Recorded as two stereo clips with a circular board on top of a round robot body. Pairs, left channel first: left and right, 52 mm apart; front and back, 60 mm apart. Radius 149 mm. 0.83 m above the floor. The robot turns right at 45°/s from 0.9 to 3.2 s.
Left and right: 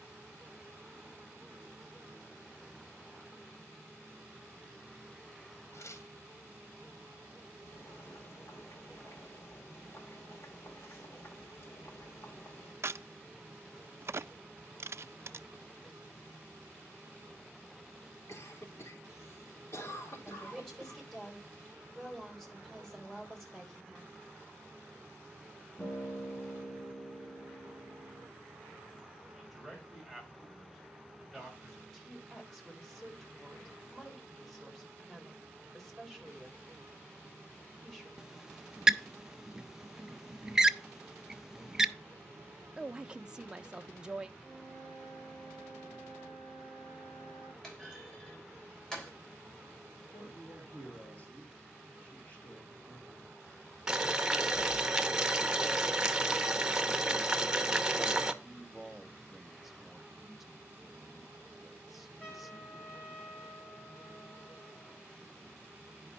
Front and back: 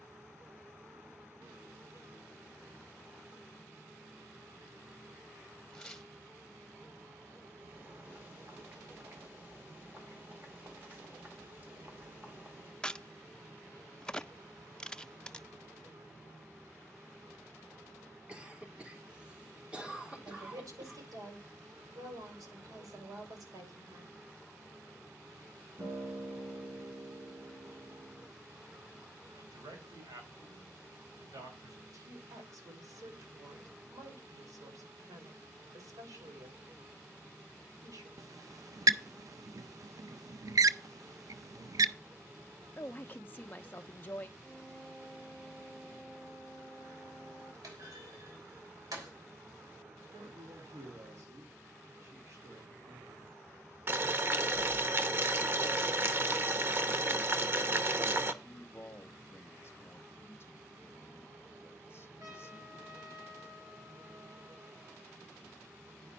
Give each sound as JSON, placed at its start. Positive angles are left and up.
{"t": 5.7, "sound": "tearing paper", "azimuth_deg": 80, "distance_m": 1.7}
{"t": 7.6, "sound": "boiling", "azimuth_deg": 120, "distance_m": 1.7}
{"t": 12.8, "sound": "a crack", "azimuth_deg": -75, "distance_m": 0.5}
{"t": 18.3, "sound": "a cough", "azimuth_deg": 110, "distance_m": 3.0}
{"t": 20.2, "sound": "a woman speaking", "azimuth_deg": 175, "distance_m": 3.5}
{"t": 25.8, "sound": "a guitar", "azimuth_deg": 155, "distance_m": 4.5}
{"t": 29.4, "sound": "a man speaking", "azimuth_deg": 175, "distance_m": 4.0}
{"t": 31.9, "sound": "a woman speaking", "azimuth_deg": 175, "distance_m": 3.0}
{"t": 38.2, "sound": "a squeak", "azimuth_deg": -170, "distance_m": 0.5}
{"t": 42.8, "sound": "a woman speaking", "azimuth_deg": -30, "distance_m": 0.5}
{"t": 44.4, "sound": "a flute", "azimuth_deg": 80, "distance_m": 0.7}
{"t": 47.6, "sound": "a clunk", "azimuth_deg": 170, "distance_m": 5.5}
{"t": 50.1, "sound": "a man speaking", "azimuth_deg": 145, "distance_m": 2.5}
{"t": 53.9, "sound": "boiling", "azimuth_deg": -160, "distance_m": 1.2}
{"t": 58.4, "sound": "a man speaking", "azimuth_deg": -10, "distance_m": 0.8}
{"t": 62.2, "sound": "a trumpet", "azimuth_deg": 165, "distance_m": 6.5}